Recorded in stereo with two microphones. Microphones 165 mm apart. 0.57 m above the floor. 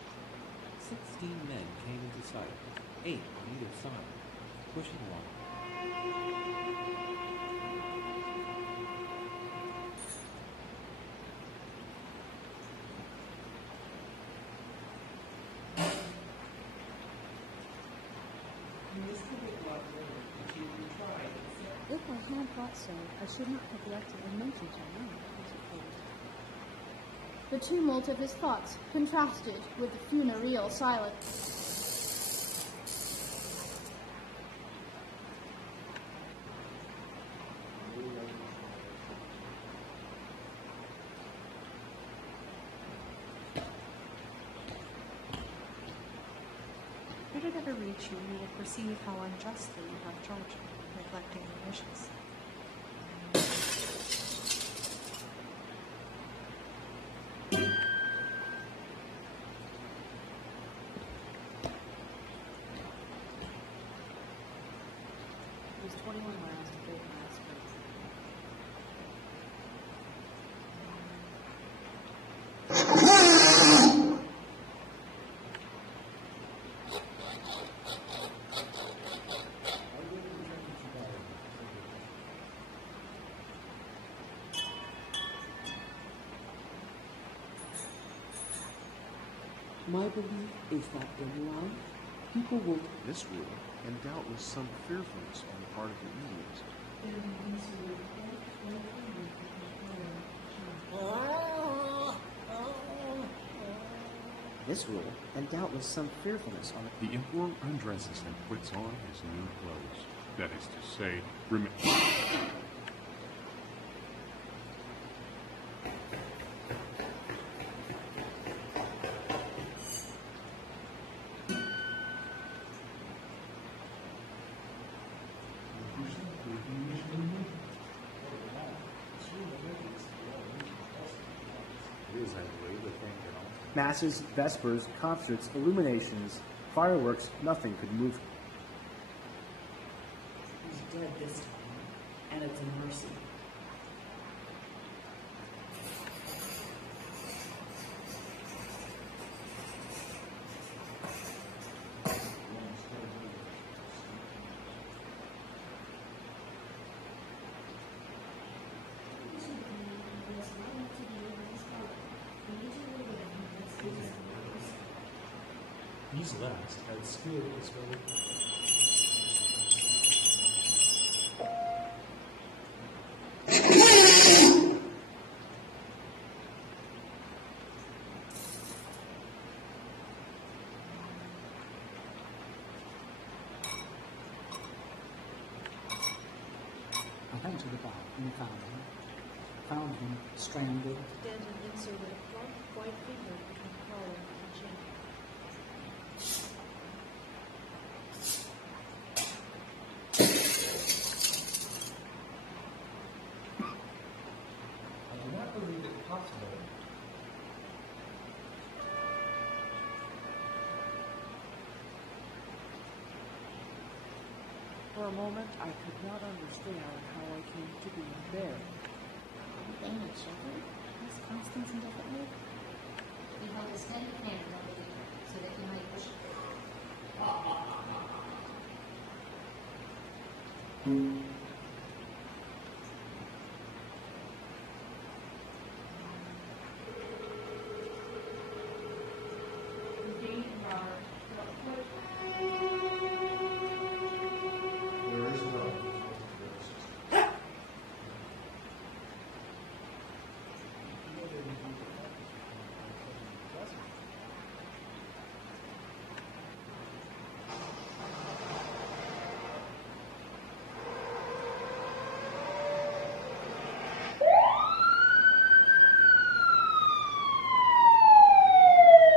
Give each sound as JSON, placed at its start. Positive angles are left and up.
{"t": 0.8, "sound": "a man speaking", "side_deg": 40, "distance_m": 0.8}
{"t": 5.3, "sound": "a violin", "side_deg": 50, "distance_m": 5.5}
{"t": 10.0, "sound": "a bicycle bell", "side_deg": 80, "distance_m": 7.5}
{"t": 15.8, "sound": "a snare drum", "side_deg": 65, "distance_m": 7.0}
{"t": 18.9, "sound": "a woman speaking", "side_deg": 60, "distance_m": 4.5}
{"t": 21.9, "sound": "a woman speaking", "side_deg": -20, "distance_m": 0.6}
{"t": 27.5, "sound": "a woman speaking", "side_deg": 25, "distance_m": 0.8}
{"t": 31.2, "sound": "crushing", "side_deg": -60, "distance_m": 4.0}
{"t": 37.7, "sound": "a man speaking", "side_deg": -45, "distance_m": 3.5}
{"t": 42.9, "sound": "footsteps", "side_deg": -65, "distance_m": 2.5}
{"t": 47.3, "sound": "a woman speaking", "side_deg": -5, "distance_m": 1.1}
{"t": 53.3, "sound": "breaking glass", "side_deg": 5, "distance_m": 1.3}
{"t": 57.5, "sound": "a guitar", "side_deg": 45, "distance_m": 5.5}
{"t": 61.0, "sound": "footsteps", "side_deg": -10, "distance_m": 0.8}
{"t": 65.8, "sound": "a woman speaking", "side_deg": -25, "distance_m": 1.6}
{"t": 72.7, "sound": "a scream", "side_deg": -20, "distance_m": 1.2}
{"t": 76.8, "sound": "an alarm clock", "side_deg": -30, "distance_m": 1.0}
{"t": 79.9, "sound": "a man speaking", "side_deg": -55, "distance_m": 2.5}
{"t": 84.5, "sound": "a chime", "side_deg": -40, "distance_m": 1.4}
{"t": 87.6, "sound": "a bicycle bell", "side_deg": 5, "distance_m": 9.5}
{"t": 89.9, "sound": "a woman speaking", "side_deg": 30, "distance_m": 0.8}
{"t": 93.0, "sound": "a man speaking", "side_deg": 0, "distance_m": 0.6}
{"t": 97.0, "sound": "a woman speaking", "side_deg": 65, "distance_m": 8.5}
{"t": 100.9, "sound": "crying", "side_deg": -35, "distance_m": 0.7}
{"t": 104.6, "sound": "a man speaking", "side_deg": 25, "distance_m": 0.7}
{"t": 107.0, "sound": "a man speaking", "side_deg": -5, "distance_m": 0.6}
{"t": 111.8, "sound": "a drill", "side_deg": 55, "distance_m": 8.5}
{"t": 115.8, "sound": "running footsteps", "side_deg": 75, "distance_m": 3.5}
{"t": 119.8, "sound": "cutlery clinking", "side_deg": -10, "distance_m": 4.5}
{"t": 121.5, "sound": "a guitar", "side_deg": 75, "distance_m": 4.5}
{"t": 125.7, "sound": "a man speaking", "side_deg": 5, "distance_m": 6.0}
{"t": 128.2, "sound": "a man speaking", "side_deg": -40, "distance_m": 4.0}
{"t": 132.1, "sound": "a man speaking", "side_deg": 15, "distance_m": 1.5}
{"t": 133.8, "sound": "a man speaking", "side_deg": 20, "distance_m": 0.6}
{"t": 140.6, "sound": "a woman speaking", "side_deg": 60, "distance_m": 2.5}
{"t": 145.7, "sound": "writing", "side_deg": -20, "distance_m": 8.5}
{"t": 152.4, "sound": "a man speaking", "side_deg": 55, "distance_m": 7.0}
{"t": 159.1, "sound": "a woman speaking", "side_deg": 70, "distance_m": 6.0}
{"t": 163.7, "sound": "a man speaking", "side_deg": 55, "distance_m": 7.5}
{"t": 166.1, "sound": "a man speaking", "side_deg": 30, "distance_m": 1.8}
{"t": 168.1, "sound": "a bell", "side_deg": -50, "distance_m": 1.0}
{"t": 171.4, "sound": "a piano", "side_deg": 0, "distance_m": 0.9}
{"t": 173.5, "sound": "a scream", "side_deg": 60, "distance_m": 1.2}
{"t": 178.3, "sound": "a dropped coin", "side_deg": -80, "distance_m": 2.0}
{"t": 183.6, "sound": "cutlery clinking", "side_deg": 10, "distance_m": 0.6}
{"t": 187.3, "sound": "a man speaking", "side_deg": 25, "distance_m": 1.0}
{"t": 191.2, "sound": "a woman speaking", "side_deg": 5, "distance_m": 1.8}
{"t": 196.2, "sound": "tearing paper", "side_deg": -10, "distance_m": 9.0}
{"t": 200.2, "sound": "breaking glass", "side_deg": 70, "distance_m": 1.2}
{"t": 203.6, "sound": "a cough", "side_deg": 5, "distance_m": 0.9}
{"t": 205.1, "sound": "a man speaking", "side_deg": -30, "distance_m": 3.5}
{"t": 208.8, "sound": "a trumpet", "side_deg": -50, "distance_m": 0.9}
{"t": 214.9, "sound": "a woman speaking", "side_deg": -10, "distance_m": 0.6}
{"t": 219.6, "sound": "a woman speaking", "side_deg": -25, "distance_m": 1.2}
{"t": 223.4, "sound": "a woman speaking", "side_deg": 20, "distance_m": 4.5}
{"t": 226.2, "sound": "laughter", "side_deg": 75, "distance_m": 5.0}
{"t": 230.8, "sound": "a piano", "side_deg": -10, "distance_m": 3.0}
{"t": 236.9, "sound": "a ringtone", "side_deg": 5, "distance_m": 6.5}
{"t": 240.0, "sound": "a woman speaking", "side_deg": 60, "distance_m": 5.0}
{"t": 241.9, "sound": "a violin", "side_deg": 25, "distance_m": 4.0}
{"t": 245.1, "sound": "a man speaking", "side_deg": 25, "distance_m": 7.0}
{"t": 247.1, "sound": "a dog barking", "side_deg": 50, "distance_m": 0.6}
{"t": 251.1, "sound": "a man speaking", "side_deg": -35, "distance_m": 3.0}
{"t": 257.5, "sound": "sawing", "side_deg": -10, "distance_m": 7.0}
{"t": 264.2, "sound": "a siren", "side_deg": -35, "distance_m": 9.5}